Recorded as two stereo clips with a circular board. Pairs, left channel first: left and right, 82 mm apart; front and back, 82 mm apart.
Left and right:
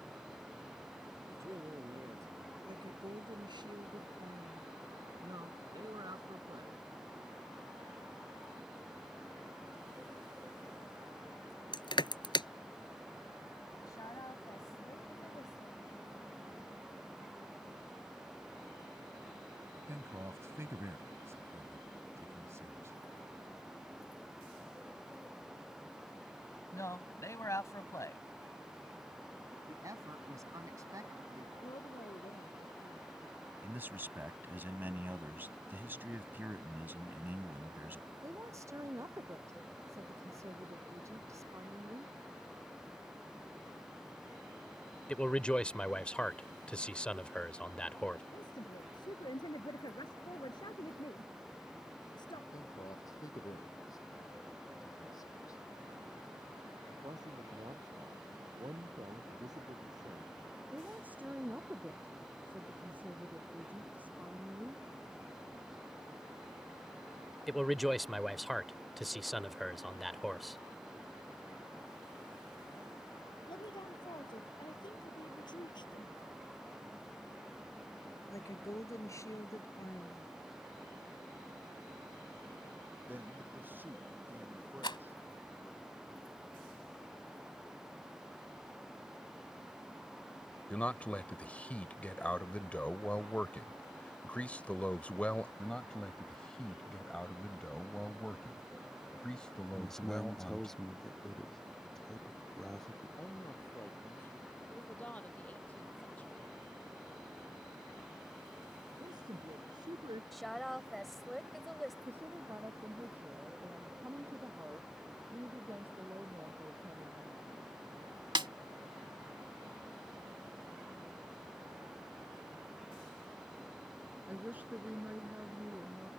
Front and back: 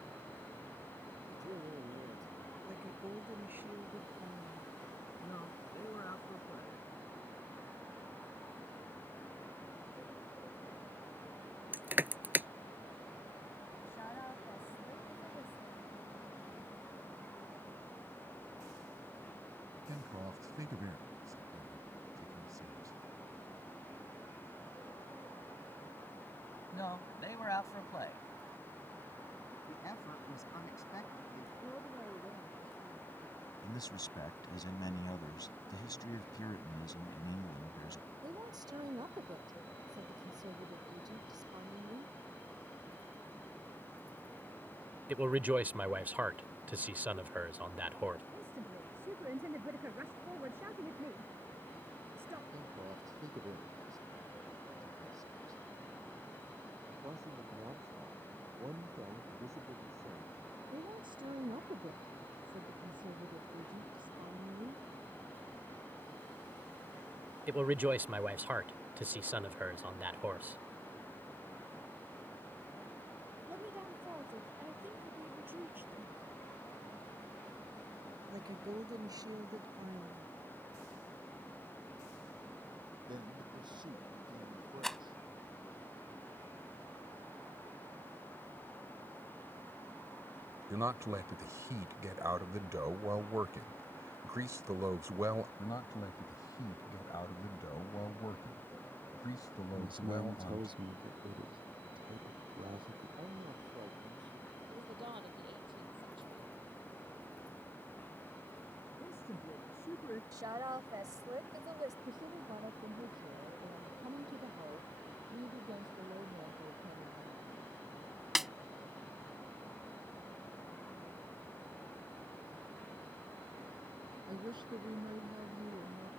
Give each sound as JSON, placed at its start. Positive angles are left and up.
{"t": 1.3, "sound": "a man speaking", "azimuth_deg": -140}
{"t": 2.6, "sound": "a woman speaking", "azimuth_deg": -115}
{"t": 5.2, "sound": "a man speaking", "azimuth_deg": -55}
{"t": 11.7, "sound": "crushing", "azimuth_deg": 115}
{"t": 13.9, "sound": "a woman speaking", "azimuth_deg": 60}
{"t": 19.9, "sound": "a man speaking", "azimuth_deg": -140}
{"t": 26.7, "sound": "a man speaking", "azimuth_deg": 45}
{"t": 29.7, "sound": "a woman speaking", "azimuth_deg": -45}
{"t": 31.6, "sound": "a woman speaking", "azimuth_deg": 80}
{"t": 33.6, "sound": "a man speaking", "azimuth_deg": -25}
{"t": 38.2, "sound": "a woman speaking", "azimuth_deg": -140}
{"t": 45.1, "sound": "a man speaking", "azimuth_deg": 145}
{"t": 48.3, "sound": "a woman speaking", "azimuth_deg": 120}
{"t": 52.5, "sound": "a man speaking", "azimuth_deg": 135}
{"t": 57.0, "sound": "a man speaking", "azimuth_deg": -125}
{"t": 60.7, "sound": "a woman speaking", "azimuth_deg": -160}
{"t": 67.5, "sound": "a man speaking", "azimuth_deg": 180}
{"t": 73.5, "sound": "a woman speaking", "azimuth_deg": 115}
{"t": 78.3, "sound": "a woman speaking", "azimuth_deg": 140}
{"t": 83.1, "sound": "a man speaking", "azimuth_deg": -155}
{"t": 84.8, "sound": "a rattle", "azimuth_deg": 85}
{"t": 90.7, "sound": "a man speaking", "azimuth_deg": 155}
{"t": 95.6, "sound": "a man speaking", "azimuth_deg": 15}
{"t": 99.7, "sound": "a man speaking", "azimuth_deg": 175}
{"t": 103.2, "sound": "a man speaking", "azimuth_deg": 155}
{"t": 104.7, "sound": "a woman speaking", "azimuth_deg": 165}
{"t": 109.0, "sound": "a woman speaking", "azimuth_deg": -60}
{"t": 110.3, "sound": "a woman speaking", "azimuth_deg": 180}
{"t": 112.0, "sound": "a woman speaking", "azimuth_deg": -155}
{"t": 118.3, "sound": "a snare drum", "azimuth_deg": -95}
{"t": 124.3, "sound": "a woman speaking", "azimuth_deg": -160}